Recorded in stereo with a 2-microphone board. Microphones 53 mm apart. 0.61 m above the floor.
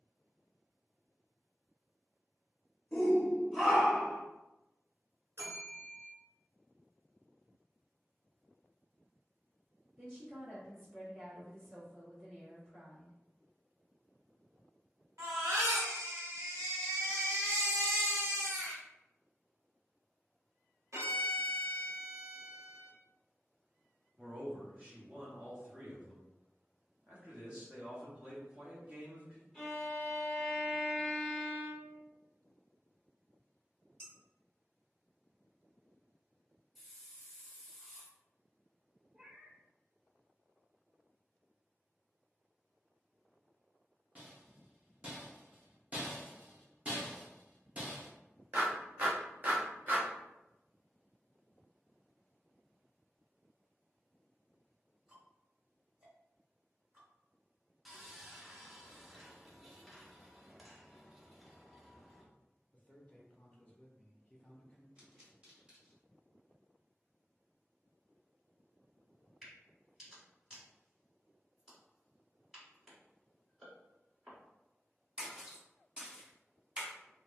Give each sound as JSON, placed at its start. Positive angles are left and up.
{"t": 2.9, "sound": "a shout", "side_deg": 20, "distance_m": 0.7}
{"t": 5.4, "sound": "a bell", "side_deg": -70, "distance_m": 1.2}
{"t": 10.0, "sound": "a woman speaking", "side_deg": -30, "distance_m": 1.4}
{"t": 15.2, "sound": "a baby crying", "side_deg": -75, "distance_m": 0.9}
{"t": 20.9, "sound": "a violin", "side_deg": -80, "distance_m": 0.9}
{"t": 24.2, "sound": "a man speaking", "side_deg": -25, "distance_m": 1.0}
{"t": 29.6, "sound": "a violin", "side_deg": 5, "distance_m": 0.9}
{"t": 34.0, "sound": "dishes clattering", "side_deg": -50, "distance_m": 1.7}
{"t": 36.8, "sound": "a hiss", "side_deg": 5, "distance_m": 1.2}
{"t": 39.1, "sound": "a cat meowing", "side_deg": -25, "distance_m": 0.5}
{"t": 44.1, "sound": "a rattle", "side_deg": -25, "distance_m": 0.8}
{"t": 48.5, "sound": "a clap", "side_deg": -30, "distance_m": 0.6}
{"t": 55.1, "sound": "ticking", "side_deg": -20, "distance_m": 2.0}
{"t": 57.9, "sound": "sawing", "side_deg": -5, "distance_m": 0.6}
{"t": 62.7, "sound": "a man speaking", "side_deg": 30, "distance_m": 0.6}
{"t": 65.0, "sound": "a pop", "side_deg": -20, "distance_m": 1.4}
{"t": 69.4, "sound": "a crack", "side_deg": -5, "distance_m": 2.0}
{"t": 75.2, "sound": "a splash", "side_deg": -20, "distance_m": 0.8}